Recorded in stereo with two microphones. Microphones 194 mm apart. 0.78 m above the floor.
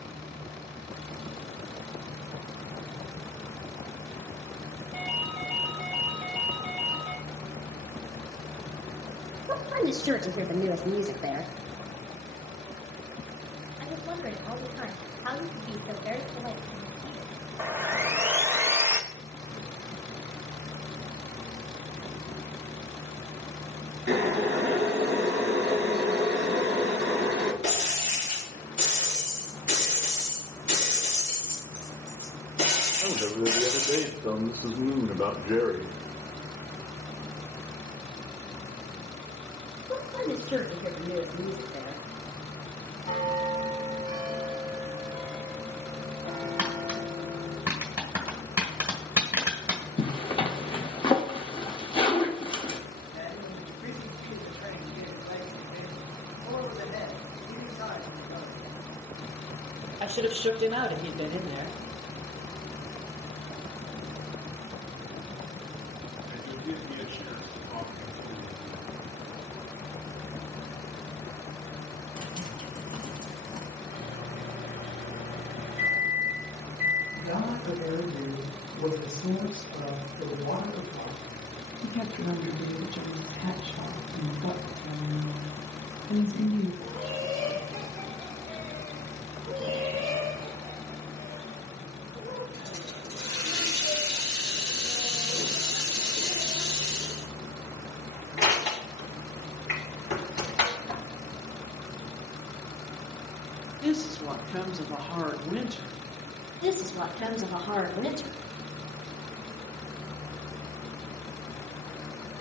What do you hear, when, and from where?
4.9 s a ringtone: 15° right (ahead or behind), 1.5 m
9.5 s a woman speaking: 20° right (ahead or behind), 0.6 m
13.8 s a woman speaking: 10° left (ahead or behind), 1.0 m
17.6 s sawing: 10° right (ahead or behind), 0.5 m
24.1 s boiling: 60° right (ahead or behind), 0.7 m
27.6 s breaking glass: 75° left (ahead or behind), 3.5 m
33.0 s a man speaking: 25° left (ahead or behind), 1.6 m
39.9 s a woman speaking: 35° left (ahead or behind), 0.9 m
42.1 s a bell: 45° left (ahead or behind), 2.5 m
46.6 s tapping: 15° right (ahead or behind), 1.1 m
50.0 s a zipper: 25° left (ahead or behind), 0.7 m
53.1 s a man speaking: 70° left (ahead or behind), 2 m
60.0 s a man speaking: 30° right (ahead or behind), 0.7 m
66.3 s a man speaking: 40° left (ahead or behind), 2.5 m
72.2 s typing on a keyboard: 45° left (ahead or behind), 1.5 m
73.9 s a microwave: 75° left (ahead or behind), 3 m
77.1 s a woman speaking: 80° left, 4 m
81.8 s a woman speaking: 65° left (ahead or behind), 1.4 m
86.8 s laughter: 75° left (ahead or behind), 2.5 m
92.5 s a hiss: 60° left (ahead or behind), 1.7 m
98.4 s crushing: 60° left (ahead or behind), 2.5 m
103.8 s a woman speaking: centre (ahead or behind), 0.8 m
106.6 s a woman speaking: 75° left (ahead or behind), 1.5 m